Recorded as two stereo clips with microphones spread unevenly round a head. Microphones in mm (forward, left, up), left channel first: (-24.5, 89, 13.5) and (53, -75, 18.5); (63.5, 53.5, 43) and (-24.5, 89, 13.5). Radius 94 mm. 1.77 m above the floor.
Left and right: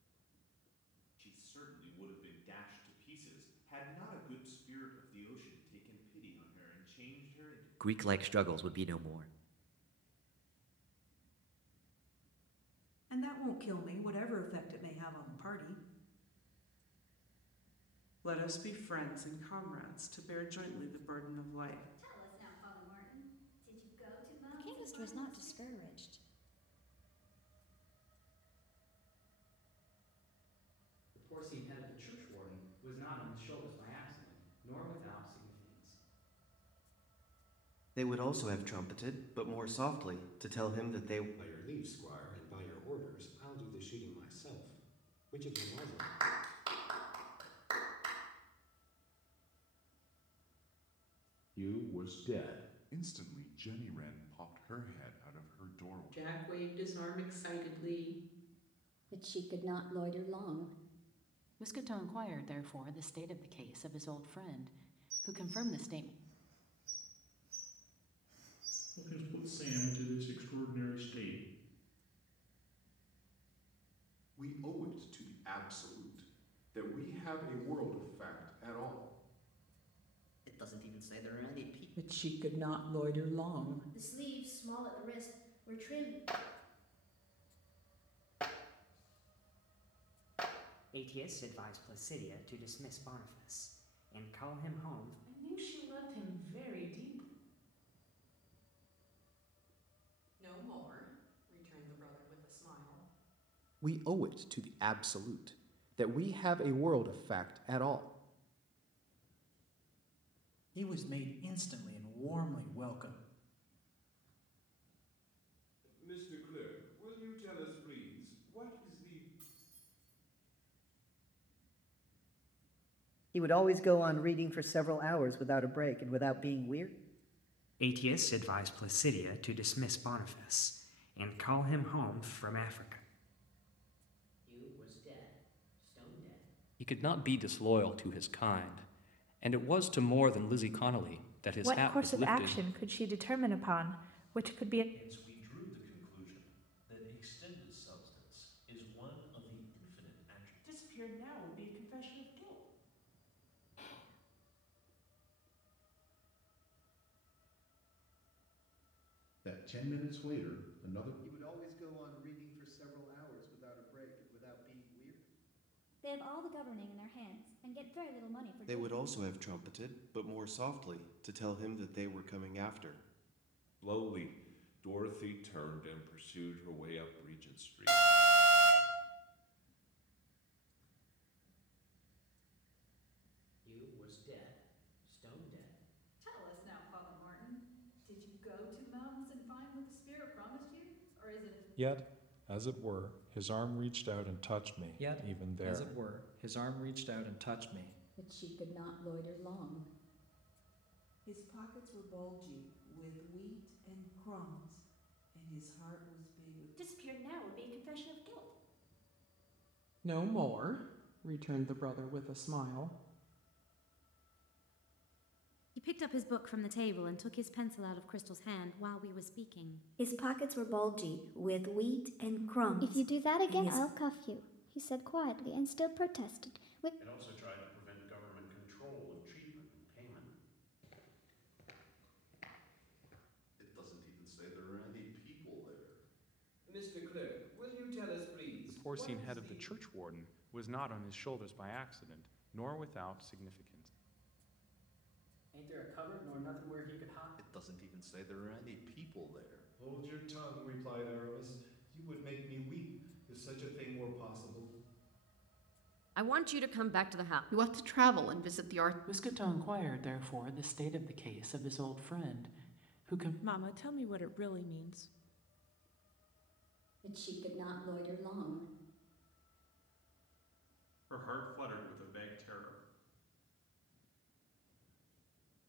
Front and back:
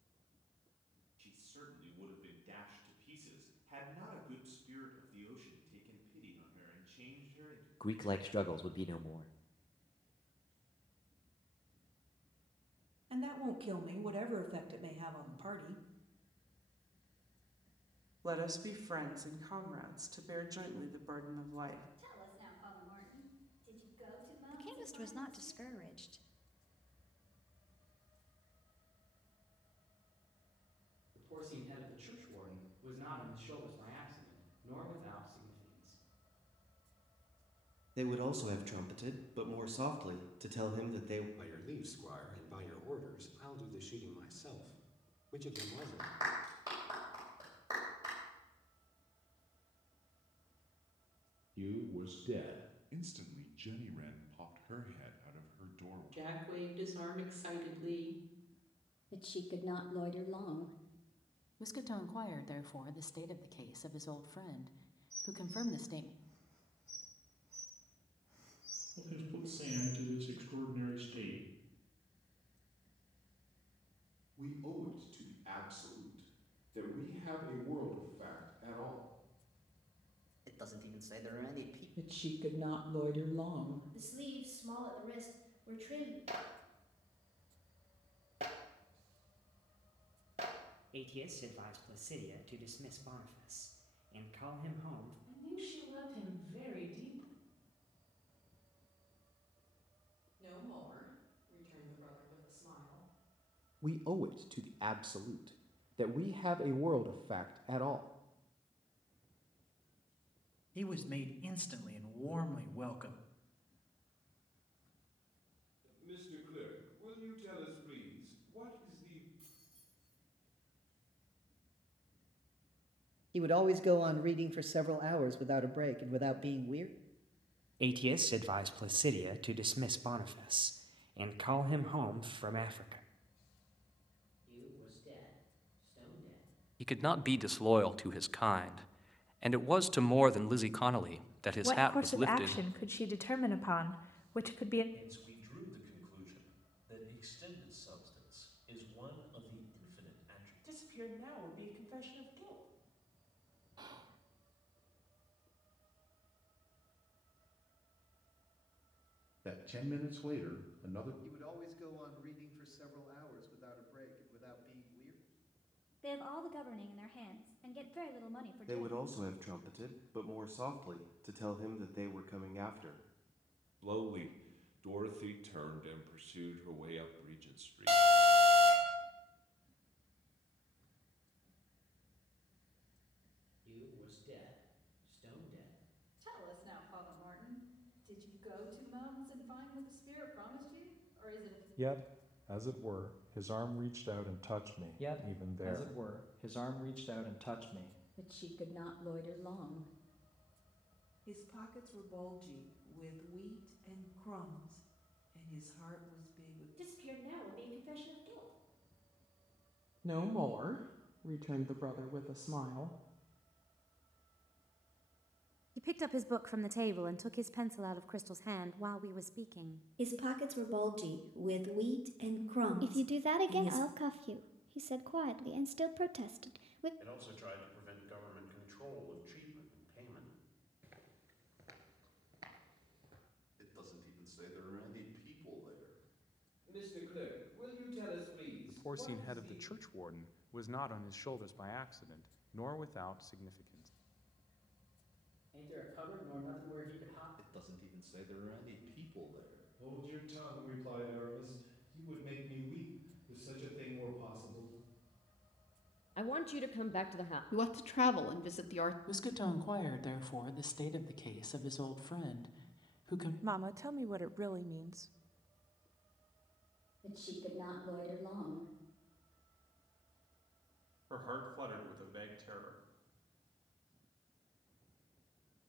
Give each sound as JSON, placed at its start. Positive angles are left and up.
{"t": 1.2, "sound": "a man speaking", "azimuth_deg": 175, "distance_m": 3.0}
{"t": 7.8, "sound": "a man speaking", "azimuth_deg": -60, "distance_m": 0.5}
{"t": 13.1, "sound": "a woman speaking", "azimuth_deg": 135, "distance_m": 2.0}
{"t": 18.2, "sound": "a woman speaking", "azimuth_deg": 105, "distance_m": 2.5}
{"t": 22.0, "sound": "a woman speaking", "azimuth_deg": 135, "distance_m": 7.5}
{"t": 24.5, "sound": "a woman speaking", "azimuth_deg": 55, "distance_m": 1.8}
{"t": 31.1, "sound": "a man speaking", "azimuth_deg": 160, "distance_m": 4.5}
{"t": 38.0, "sound": "a man speaking", "azimuth_deg": -160, "distance_m": 1.2}
{"t": 41.4, "sound": "a man speaking", "azimuth_deg": 65, "distance_m": 5.0}
{"t": 45.5, "sound": "a clap", "azimuth_deg": -130, "distance_m": 6.0}
{"t": 51.6, "sound": "a man speaking", "azimuth_deg": -175, "distance_m": 1.2}
{"t": 52.9, "sound": "a man speaking", "azimuth_deg": -175, "distance_m": 1.4}
{"t": 56.1, "sound": "a woman speaking", "azimuth_deg": 155, "distance_m": 5.0}
{"t": 59.1, "sound": "a woman speaking", "azimuth_deg": 5, "distance_m": 1.2}
{"t": 61.6, "sound": "a woman speaking", "azimuth_deg": 20, "distance_m": 1.2}
{"t": 65.1, "sound": "dishes clattering", "azimuth_deg": -125, "distance_m": 8.0}
{"t": 69.0, "sound": "a man speaking", "azimuth_deg": 150, "distance_m": 3.0}
{"t": 74.4, "sound": "a man speaking", "azimuth_deg": -160, "distance_m": 4.0}
{"t": 80.5, "sound": "a man speaking", "azimuth_deg": 100, "distance_m": 3.0}
{"t": 82.0, "sound": "a woman speaking", "azimuth_deg": -140, "distance_m": 1.7}
{"t": 83.9, "sound": "a woman speaking", "azimuth_deg": 165, "distance_m": 4.5}
{"t": 86.3, "sound": "a clap", "azimuth_deg": -160, "distance_m": 1.7}
{"t": 90.9, "sound": "a man speaking", "azimuth_deg": -170, "distance_m": 1.8}
{"t": 95.3, "sound": "a woman speaking", "azimuth_deg": -145, "distance_m": 7.5}
{"t": 100.4, "sound": "a woman speaking", "azimuth_deg": -150, "distance_m": 7.5}
{"t": 103.8, "sound": "a man speaking", "azimuth_deg": -130, "distance_m": 0.5}
{"t": 110.8, "sound": "a man speaking", "azimuth_deg": 50, "distance_m": 2.0}
{"t": 115.8, "sound": "a man speaking", "azimuth_deg": -170, "distance_m": 5.0}
{"t": 119.4, "sound": "keys jangling", "azimuth_deg": -150, "distance_m": 9.5}
{"t": 123.3, "sound": "a man speaking", "azimuth_deg": -170, "distance_m": 0.5}
{"t": 127.8, "sound": "a man speaking", "azimuth_deg": 120, "distance_m": 1.0}
{"t": 134.5, "sound": "a man speaking", "azimuth_deg": -145, "distance_m": 8.0}
{"t": 136.8, "sound": "a man speaking", "azimuth_deg": 65, "distance_m": 0.7}
{"t": 141.6, "sound": "a woman speaking", "azimuth_deg": 10, "distance_m": 0.6}
{"t": 144.9, "sound": "a man speaking", "azimuth_deg": 95, "distance_m": 8.0}
{"t": 150.6, "sound": "a woman speaking", "azimuth_deg": 100, "distance_m": 7.0}
{"t": 153.8, "sound": "whispering", "azimuth_deg": 115, "distance_m": 0.6}
{"t": 159.4, "sound": "a man speaking", "azimuth_deg": 85, "distance_m": 1.7}
{"t": 161.2, "sound": "a man speaking", "azimuth_deg": 70, "distance_m": 4.5}
{"t": 166.0, "sound": "a woman speaking", "azimuth_deg": 45, "distance_m": 1.1}
{"t": 168.7, "sound": "a man speaking", "azimuth_deg": -115, "distance_m": 0.9}
{"t": 173.8, "sound": "a man speaking", "azimuth_deg": 170, "distance_m": 1.3}
{"t": 177.9, "sound": "an alarm", "azimuth_deg": 155, "distance_m": 3.5}
{"t": 183.7, "sound": "a man speaking", "azimuth_deg": -175, "distance_m": 5.5}
{"t": 186.2, "sound": "a woman speaking", "azimuth_deg": 115, "distance_m": 6.0}
{"t": 191.8, "sound": "a man speaking", "azimuth_deg": -120, "distance_m": 0.6}
{"t": 195.0, "sound": "a man speaking", "azimuth_deg": -90, "distance_m": 1.1}
{"t": 198.2, "sound": "a woman speaking", "azimuth_deg": 45, "distance_m": 1.8}
{"t": 201.3, "sound": "a woman speaking", "azimuth_deg": 55, "distance_m": 2.0}
{"t": 206.8, "sound": "a woman speaking", "azimuth_deg": -155, "distance_m": 4.0}
{"t": 210.0, "sound": "a woman speaking", "azimuth_deg": -125, "distance_m": 0.7}
{"t": 215.8, "sound": "a woman speaking", "azimuth_deg": 90, "distance_m": 0.5}
{"t": 220.0, "sound": "a woman speaking", "azimuth_deg": -165, "distance_m": 1.0}
{"t": 222.8, "sound": "a woman speaking", "azimuth_deg": 175, "distance_m": 0.5}
{"t": 227.0, "sound": "a man speaking", "azimuth_deg": 90, "distance_m": 7.5}
{"t": 230.8, "sound": "footsteps", "azimuth_deg": 75, "distance_m": 2.0}
{"t": 233.6, "sound": "a man speaking", "azimuth_deg": 100, "distance_m": 6.0}
{"t": 236.7, "sound": "a man speaking", "azimuth_deg": -135, "distance_m": 6.0}
{"t": 238.7, "sound": "a man speaking", "azimuth_deg": 30, "distance_m": 0.8}
{"t": 245.5, "sound": "a man speaking", "azimuth_deg": -140, "distance_m": 5.5}
{"t": 247.4, "sound": "a man speaking", "azimuth_deg": -155, "distance_m": 2.0}
{"t": 249.8, "sound": "a man speaking", "azimuth_deg": -155, "distance_m": 6.5}
{"t": 256.2, "sound": "a woman speaking", "azimuth_deg": -70, "distance_m": 0.5}
{"t": 257.5, "sound": "a woman speaking", "azimuth_deg": -40, "distance_m": 0.8}
{"t": 259.1, "sound": "a woman speaking", "azimuth_deg": 15, "distance_m": 1.4}
{"t": 263.4, "sound": "a woman speaking", "azimuth_deg": 90, "distance_m": 0.6}
{"t": 267.0, "sound": "a woman speaking", "azimuth_deg": -130, "distance_m": 5.0}
{"t": 271.1, "sound": "a man speaking", "azimuth_deg": 115, "distance_m": 3.0}